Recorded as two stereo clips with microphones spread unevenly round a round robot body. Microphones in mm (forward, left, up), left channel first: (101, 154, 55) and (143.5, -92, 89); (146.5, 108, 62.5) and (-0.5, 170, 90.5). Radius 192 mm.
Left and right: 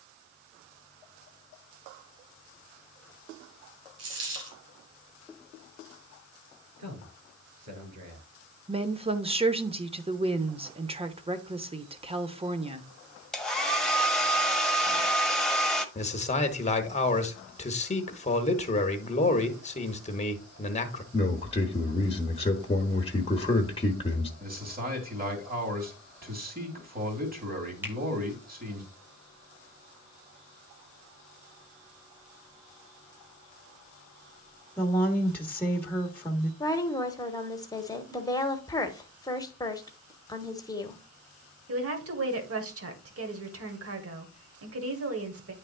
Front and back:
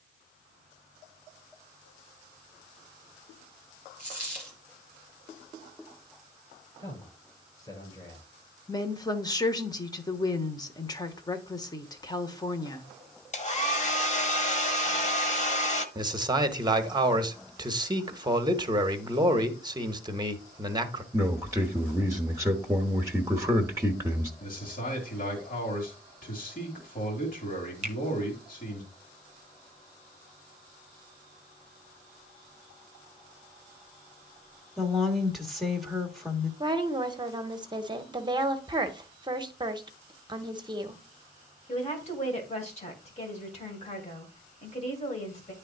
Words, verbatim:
Come, said Andrea. Men flung certainty to the winds and trekked recklessly to California. In a society like ours, to seek for literary glory seems to me an anachronism. No particular reason except one which he preferred to keep to himself. In a society like ours, to seek for literary glory seems... The longing to save her from the... Riding northward on this visit, the Vale of Perth first burst on his view. He would have to wait at Ruszczak to get his return cargo, and could easily inspect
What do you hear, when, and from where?
4.0 s a dropped coin: 120° right, 1.5 m
6.8 s a man speaking: 95° right, 6 m
8.7 s a woman speaking: 15° right, 1.0 m
13.3 s a hair dryer: 15° left, 1.3 m
15.9 s a man speaking: 95° left, 1.0 m
21.1 s a man speaking: 80° left, 1.1 m
24.4 s a man speaking: 25° right, 2.5 m
27.8 s a finger snap: 170° right, 1.1 m
34.8 s a woman speaking: 45° left, 1.5 m
36.6 s a woman speaking: 115° left, 1.0 m
41.7 s a woman speaking: 60° right, 1.7 m